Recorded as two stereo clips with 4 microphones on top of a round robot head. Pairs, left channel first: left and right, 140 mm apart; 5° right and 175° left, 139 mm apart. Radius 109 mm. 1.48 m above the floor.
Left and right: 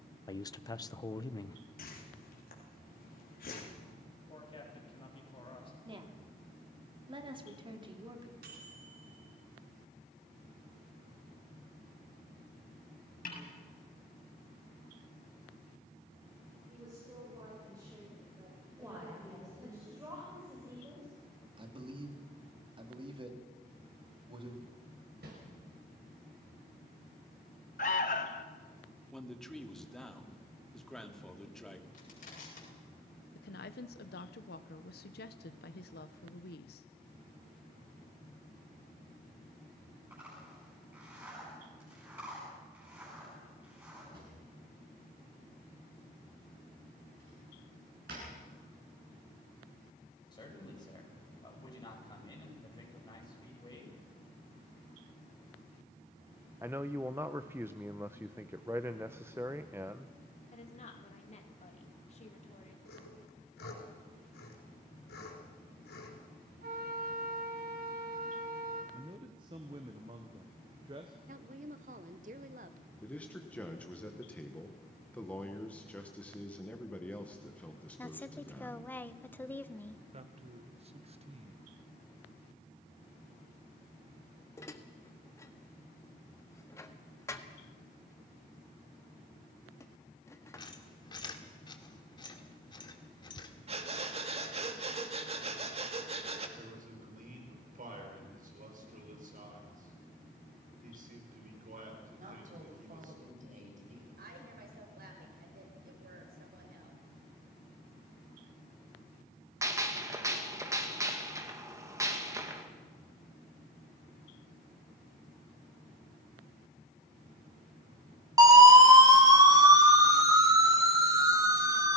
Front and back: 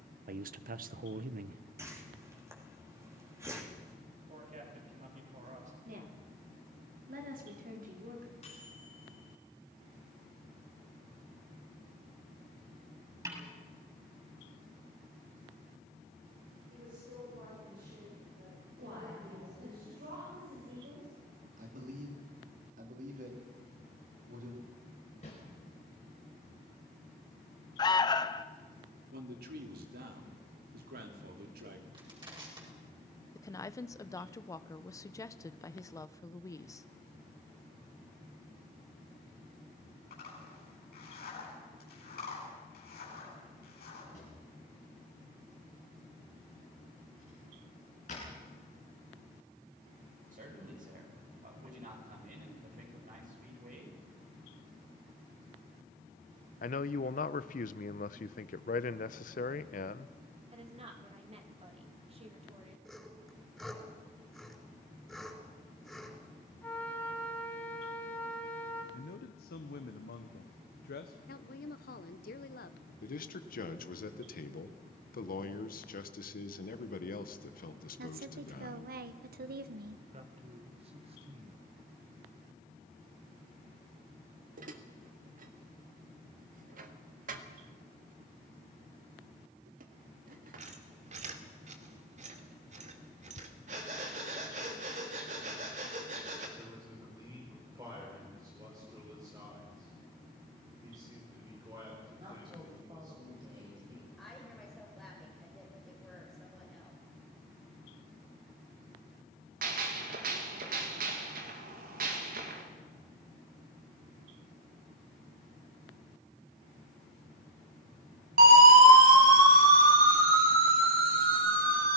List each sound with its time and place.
0.3 s a man speaking: 155° left, 0.8 m
1.8 s a whoosh: 105° left, 3.5 m
4.3 s a man speaking: 145° left, 3.5 m
5.8 s a woman speaking: 145° right, 3 m
8.4 s a microwave: 65° right, 3 m
13.2 s a snare drum: 110° left, 7 m
16.7 s a woman speaking: 150° right, 8 m
18.8 s a woman speaking: 155° right, 7 m
21.6 s a man speaking: 145° right, 3 m
25.2 s a whoosh: 65° right, 6 m
27.8 s an alarm: 45° left, 0.7 m
29.1 s a man speaking: 175° left, 3 m
31.9 s crushing: 120° left, 7 m
33.4 s a woman speaking: 60° left, 0.7 m
40.1 s a zipper: 10° right, 9.5 m
44.1 s a drawer: 60° right, 9.5 m
50.3 s a man speaking: 150° left, 7.5 m
56.6 s a man speaking: 15° right, 0.5 m
60.5 s a woman speaking: 130° left, 3 m
62.9 s sawing: 85° left, 5 m
66.6 s a flute: 85° right, 3.5 m
68.9 s a man speaking: 25° right, 0.9 m
71.3 s a woman speaking: 40° right, 0.8 m
73.0 s a man speaking: 10° left, 1.5 m
78.0 s a woman speaking: 170° left, 1.1 m
80.1 s a man speaking: 135° right, 1.6 m
84.6 s dishes clattering: 160° left, 1.5 m
90.6 s a squeak: 145° left, 1.8 m
93.7 s breathing: 135° right, 2 m
96.6 s a man speaking: 115° right, 5.5 m
102.2 s a woman speaking: 120° right, 7 m
104.2 s a woman speaking: 95° right, 5.5 m
109.6 s a gunshot: 160° right, 2.5 m
118.4 s a siren: 155° right, 4.5 m